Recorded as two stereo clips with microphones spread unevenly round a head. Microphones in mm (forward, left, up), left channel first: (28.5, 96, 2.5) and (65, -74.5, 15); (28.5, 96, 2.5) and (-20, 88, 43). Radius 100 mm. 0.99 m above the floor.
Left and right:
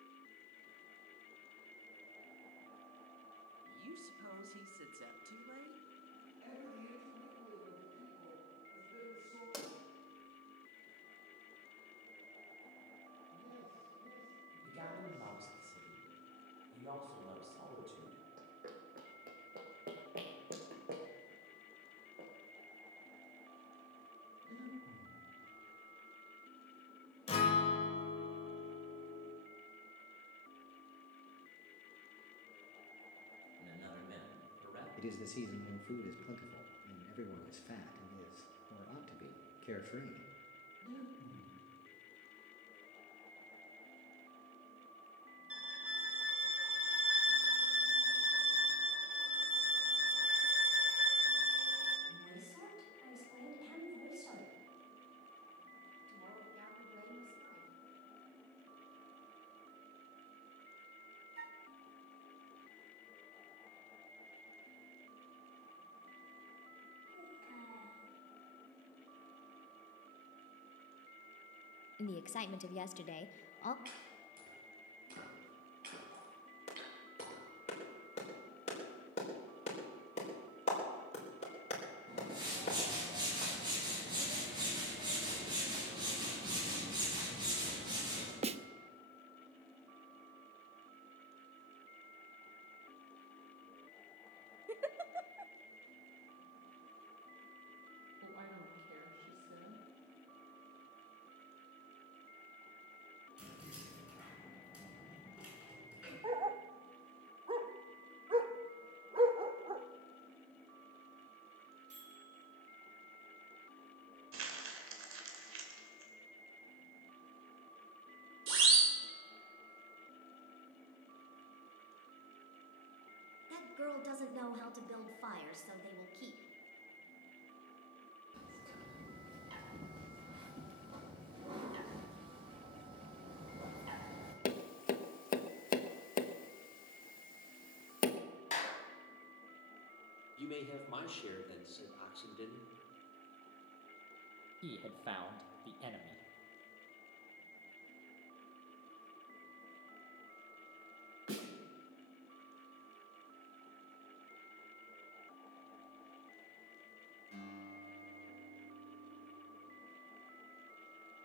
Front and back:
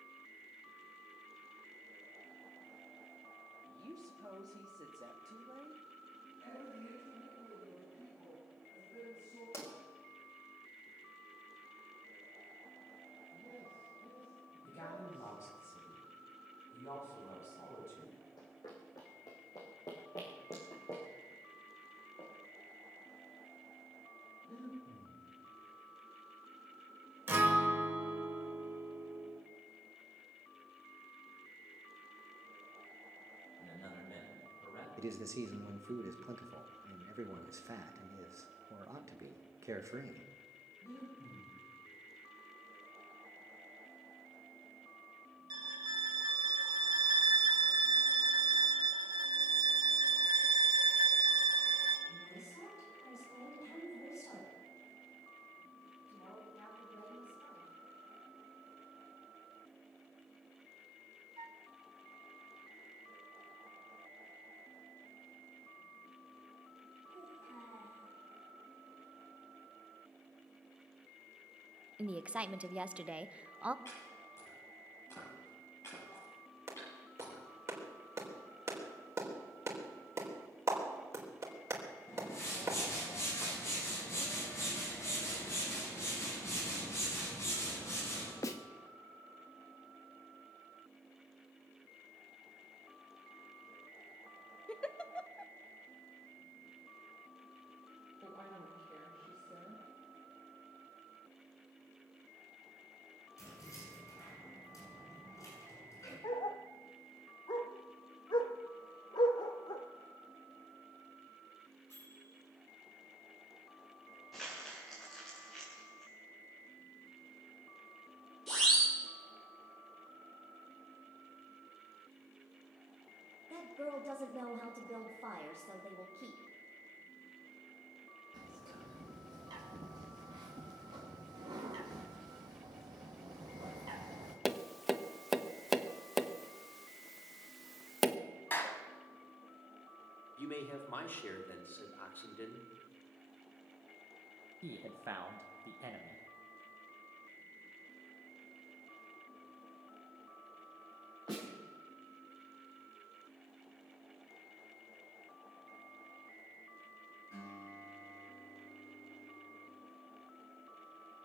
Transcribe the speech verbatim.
You suppose he sits up too late? Ever the intimate of the people has been so... Yes, yes. The gathering loves the city. He also loves solitude. It is the season when food is plentiful, and everyone is fat and is, or ought to be, carefree. Mm-hmm. Restart? I explained the time for restart. Tomorrow the doctor blames is fine. In the excitement of yesterday, all... That girl doesn't know how to build fires, so they will keep. You may have my share then, said Oxenden. He had found the enemy.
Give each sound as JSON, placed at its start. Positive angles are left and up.
{"t": 3.7, "sound": "a woman speaking", "azimuth_deg": -105, "distance_m": 1.3}
{"t": 6.4, "sound": "a woman speaking", "azimuth_deg": -25, "distance_m": 8.5}
{"t": 9.5, "sound": "a pop", "azimuth_deg": 10, "distance_m": 5.0}
{"t": 13.3, "sound": "a man speaking", "azimuth_deg": -35, "distance_m": 6.5}
{"t": 14.6, "sound": "a woman speaking", "azimuth_deg": -25, "distance_m": 6.5}
{"t": 18.4, "sound": "running footsteps", "azimuth_deg": -40, "distance_m": 2.5}
{"t": 24.4, "sound": "breathing", "azimuth_deg": -60, "distance_m": 4.5}
{"t": 27.3, "sound": "a guitar", "azimuth_deg": 165, "distance_m": 1.6}
{"t": 33.6, "sound": "a man speaking", "azimuth_deg": -40, "distance_m": 6.0}
{"t": 35.0, "sound": "a man speaking", "azimuth_deg": 140, "distance_m": 1.3}
{"t": 40.8, "sound": "breathing", "azimuth_deg": -10, "distance_m": 7.5}
{"t": 45.5, "sound": "a violin", "azimuth_deg": -165, "distance_m": 1.6}
{"t": 52.1, "sound": "a woman speaking", "azimuth_deg": 10, "distance_m": 7.5}
{"t": 56.1, "sound": "a woman speaking", "azimuth_deg": -35, "distance_m": 6.0}
{"t": 61.4, "sound": "a flute", "azimuth_deg": -125, "distance_m": 0.6}
{"t": 67.1, "sound": "a child speaking", "azimuth_deg": -40, "distance_m": 6.5}
{"t": 72.0, "sound": "a woman speaking", "azimuth_deg": 85, "distance_m": 0.8}
{"t": 73.8, "sound": "chopping", "azimuth_deg": -40, "distance_m": 8.0}
{"t": 76.7, "sound": "a clap", "azimuth_deg": 160, "distance_m": 3.5}
{"t": 82.1, "sound": "a whoosh", "azimuth_deg": -15, "distance_m": 9.0}
{"t": 88.4, "sound": "a snare drum", "azimuth_deg": -20, "distance_m": 0.9}
{"t": 94.7, "sound": "a giggle", "azimuth_deg": 0, "distance_m": 0.6}
{"t": 98.2, "sound": "a woman speaking", "azimuth_deg": -65, "distance_m": 1.9}
{"t": 103.4, "sound": "keys jangling", "azimuth_deg": 5, "distance_m": 9.5}
{"t": 106.2, "sound": "a dog barking", "azimuth_deg": -20, "distance_m": 1.0}
{"t": 111.9, "sound": "a microwave", "azimuth_deg": -30, "distance_m": 9.5}
{"t": 114.3, "sound": "crumpling", "azimuth_deg": -85, "distance_m": 2.5}
{"t": 118.5, "sound": "a siren", "azimuth_deg": -75, "distance_m": 3.5}
{"t": 123.5, "sound": "a woman speaking", "azimuth_deg": -90, "distance_m": 1.9}
{"t": 128.3, "sound": "a bird", "azimuth_deg": -145, "distance_m": 1.8}
{"t": 134.4, "sound": "tapping", "azimuth_deg": 75, "distance_m": 1.1}
{"t": 138.5, "sound": "a clap", "azimuth_deg": 50, "distance_m": 3.0}
{"t": 140.4, "sound": "a man speaking", "azimuth_deg": 45, "distance_m": 2.5}
{"t": 144.6, "sound": "a man speaking", "azimuth_deg": -85, "distance_m": 0.9}
{"t": 151.3, "sound": "a snare drum", "azimuth_deg": -110, "distance_m": 5.0}
{"t": 157.3, "sound": "a guitar", "azimuth_deg": -25, "distance_m": 7.5}